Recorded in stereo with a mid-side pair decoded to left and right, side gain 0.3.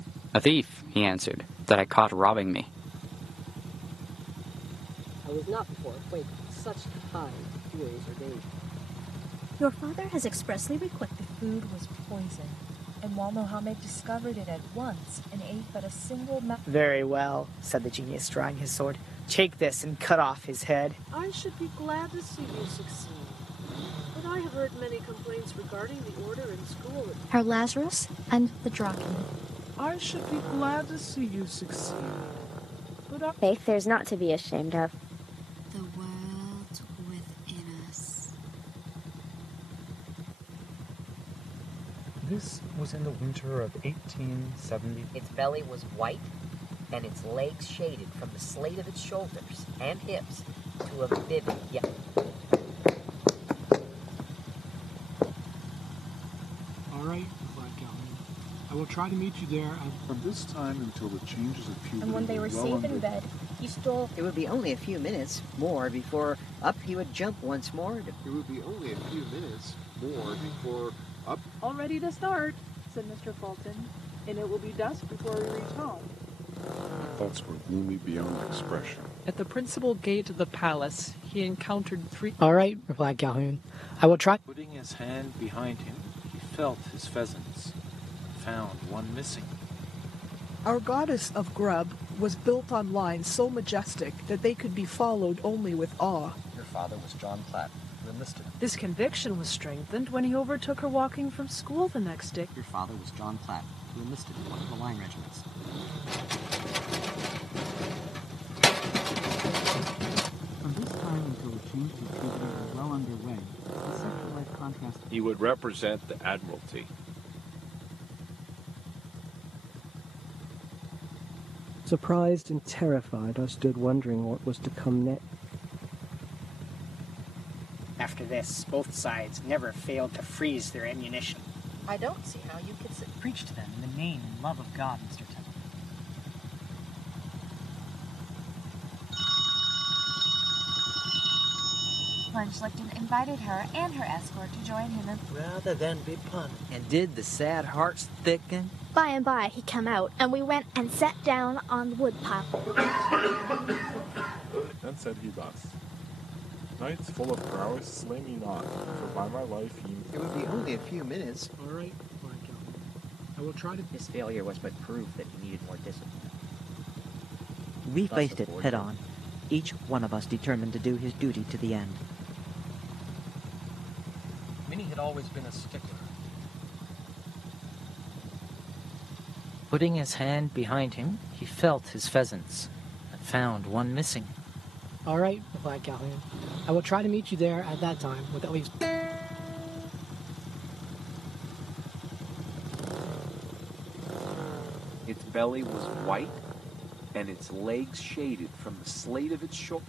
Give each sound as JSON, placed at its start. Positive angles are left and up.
{"t": 0.3, "sound": "a man speaking", "azimuth_deg": 10}
{"t": 5.2, "sound": "a man speaking", "azimuth_deg": -50}
{"t": 9.6, "sound": "a woman speaking", "azimuth_deg": -40}
{"t": 11.2, "sound": "a woman speaking", "azimuth_deg": -50}
{"t": 16.7, "sound": "a man speaking", "azimuth_deg": -35}
{"t": 21.1, "sound": "a woman speaking", "azimuth_deg": -65}
{"t": 27.3, "sound": "a woman speaking", "azimuth_deg": 5}
{"t": 29.8, "sound": "a woman speaking", "azimuth_deg": -5}
{"t": 33.4, "sound": "a woman speaking", "azimuth_deg": 25}
{"t": 35.7, "sound": "a woman speaking", "azimuth_deg": -65}
{"t": 42.2, "sound": "a man speaking", "azimuth_deg": 0}
{"t": 45.1, "sound": "a man speaking", "azimuth_deg": -50}
{"t": 50.8, "sound": "running footsteps", "azimuth_deg": 40}
{"t": 56.9, "sound": "a man speaking", "azimuth_deg": -65}
{"t": 60.1, "sound": "a man speaking", "azimuth_deg": 70}
{"t": 62.0, "sound": "a woman speaking", "azimuth_deg": -55}
{"t": 64.2, "sound": "a man speaking", "azimuth_deg": 60}
{"t": 68.2, "sound": "a man speaking", "azimuth_deg": -50}
{"t": 71.6, "sound": "a woman speaking", "azimuth_deg": 40}
{"t": 77.0, "sound": "a man speaking", "azimuth_deg": -55}
{"t": 79.3, "sound": "a woman speaking", "azimuth_deg": 45}
{"t": 82.4, "sound": "a man speaking", "azimuth_deg": 30}
{"t": 84.5, "sound": "a man speaking", "azimuth_deg": 45}
{"t": 90.7, "sound": "a woman speaking", "azimuth_deg": 60}
{"t": 96.6, "sound": "a man speaking", "azimuth_deg": 65}
{"t": 98.6, "sound": "a woman speaking", "azimuth_deg": 15}
{"t": 102.6, "sound": "a man speaking", "azimuth_deg": -60}
{"t": 106.1, "sound": "a rattle", "azimuth_deg": 30}
{"t": 110.6, "sound": "a man speaking", "azimuth_deg": 65}
{"t": 115.1, "sound": "a man speaking", "azimuth_deg": -65}
{"t": 121.9, "sound": "a man speaking", "azimuth_deg": -25}
{"t": 128.0, "sound": "a man speaking", "azimuth_deg": 60}
{"t": 131.9, "sound": "a woman speaking", "azimuth_deg": -70}
{"t": 133.2, "sound": "a man speaking", "azimuth_deg": 65}
{"t": 139.1, "sound": "a phone ringing", "azimuth_deg": -25}
{"t": 142.3, "sound": "a woman speaking", "azimuth_deg": -50}
{"t": 145.3, "sound": "a woman speaking", "azimuth_deg": 0}
{"t": 146.7, "sound": "a man speaking", "azimuth_deg": -70}
{"t": 149.0, "sound": "a woman speaking", "azimuth_deg": -65}
{"t": 152.5, "sound": "a cough", "azimuth_deg": -15}
{"t": 154.8, "sound": "a man speaking", "azimuth_deg": -50}
{"t": 160.1, "sound": "a man speaking", "azimuth_deg": 40}
{"t": 161.6, "sound": "a man speaking", "azimuth_deg": -60}
{"t": 163.9, "sound": "a man speaking", "azimuth_deg": -45}
{"t": 167.9, "sound": "a man speaking", "azimuth_deg": -30}
{"t": 174.7, "sound": "a man speaking", "azimuth_deg": 65}
{"t": 179.7, "sound": "a man speaking", "azimuth_deg": 0}
{"t": 185.1, "sound": "a man speaking", "azimuth_deg": -60}
{"t": 188.8, "sound": "a guitar", "azimuth_deg": 15}
{"t": 195.1, "sound": "a man speaking", "azimuth_deg": -40}